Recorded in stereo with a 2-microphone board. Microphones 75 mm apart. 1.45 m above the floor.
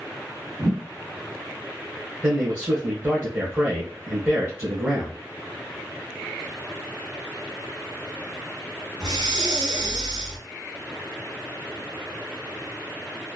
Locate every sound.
0.6 s a thud: 45° right (ahead or behind), 1.8 m
2.2 s a man speaking: 25° right (ahead or behind), 1.4 m
9.0 s breathing: 85° right, 1.8 m